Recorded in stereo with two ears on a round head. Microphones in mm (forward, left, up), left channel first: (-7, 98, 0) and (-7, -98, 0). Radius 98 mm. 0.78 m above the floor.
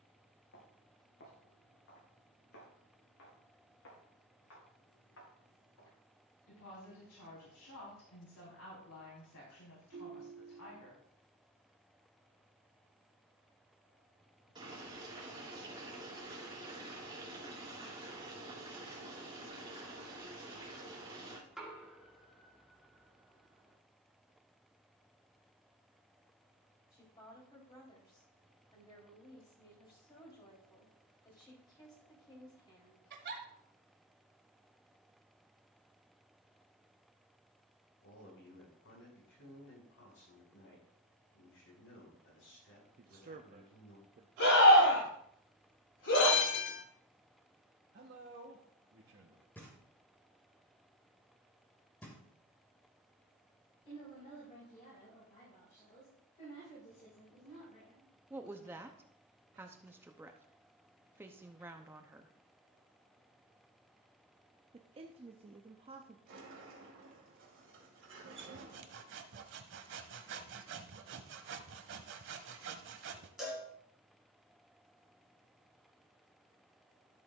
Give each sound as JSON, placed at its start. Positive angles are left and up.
{"t": 0.5, "sound": "footsteps", "side_deg": 55, "distance_m": 4.5}
{"t": 6.5, "sound": "a woman speaking", "side_deg": 80, "distance_m": 5.0}
{"t": 9.9, "sound": "a ringtone", "side_deg": -50, "distance_m": 1.8}
{"t": 14.6, "sound": "boiling", "side_deg": -20, "distance_m": 3.0}
{"t": 21.5, "sound": "knocking", "side_deg": -5, "distance_m": 1.7}
{"t": 26.9, "sound": "a woman speaking", "side_deg": 20, "distance_m": 4.0}
{"t": 33.1, "sound": "a giggle", "side_deg": -45, "distance_m": 2.0}
{"t": 38.0, "sound": "a man speaking", "side_deg": 65, "distance_m": 6.0}
{"t": 43.0, "sound": "a man speaking", "side_deg": -40, "distance_m": 0.6}
{"t": 44.4, "sound": "a scream", "side_deg": 60, "distance_m": 3.5}
{"t": 46.1, "sound": "a bell", "side_deg": 55, "distance_m": 0.9}
{"t": 47.9, "sound": "a man speaking", "side_deg": -45, "distance_m": 1.2}
{"t": 49.5, "sound": "knocking", "side_deg": 10, "distance_m": 2.5}
{"t": 53.9, "sound": "a woman speaking", "side_deg": 35, "distance_m": 5.5}
{"t": 58.3, "sound": "a woman speaking", "side_deg": -10, "distance_m": 0.8}
{"t": 64.7, "sound": "a woman speaking", "side_deg": -25, "distance_m": 0.6}
{"t": 66.3, "sound": "a sliding door", "side_deg": -60, "distance_m": 1.9}
{"t": 68.4, "sound": "sawing", "side_deg": -55, "distance_m": 0.9}
{"t": 73.4, "sound": "a cowbell", "side_deg": 0, "distance_m": 2.5}